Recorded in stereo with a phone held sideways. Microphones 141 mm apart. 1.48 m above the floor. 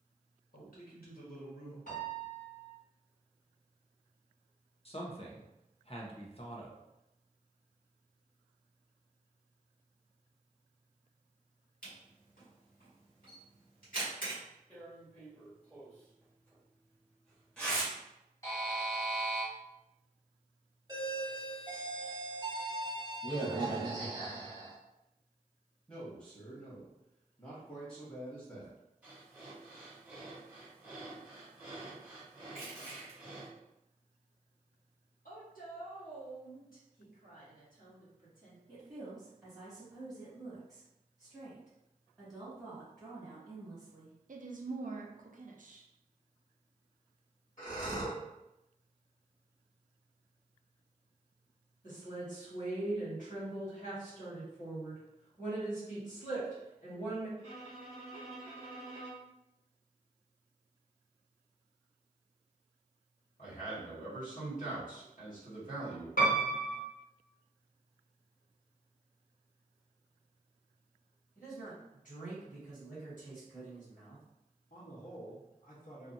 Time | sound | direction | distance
0.5 | a man speaking | 85° left | 1.2 m
1.9 | a piano | 65° left (ahead or behind) | 1.8 m
4.8 | a man speaking | 40° left (ahead or behind) | 0.6 m
11.8 | a camera shutter | 75° left (ahead or behind) | 1.7 m
14.7 | tearing paper | 10° left (ahead or behind) | 1.2 m
18.4 | a buzzer | 20° left (ahead or behind) | 0.8 m
20.9 | a doorbell | 25° right (ahead or behind) | 1.2 m
25.9 | a man speaking | 25° left (ahead or behind) | 0.9 m
29.0 | breathing | 10° right (ahead or behind) | 1.6 m
32.5 | crushing | 25° left (ahead or behind) | 1.0 m
35.2 | a woman speaking | 70° left (ahead or behind) | 1.3 m
38.7 | a woman speaking | 5° right (ahead or behind) | 1.4 m
44.3 | a woman speaking | 65° right (ahead or behind) | 0.5 m
47.6 | breathing | 60° left (ahead or behind) | 1.8 m
51.8 | a woman speaking | 60° left (ahead or behind) | 1.6 m
57.4 | a violin | 40° left (ahead or behind) | 1.4 m
63.4 | a man speaking | 60° left (ahead or behind) | 1.5 m
66.2 | a piano | 70° left (ahead or behind) | 0.8 m
71.3 | a man speaking | 60° left (ahead or behind) | 1.5 m
74.7 | a man speaking | 70° left (ahead or behind) | 0.8 m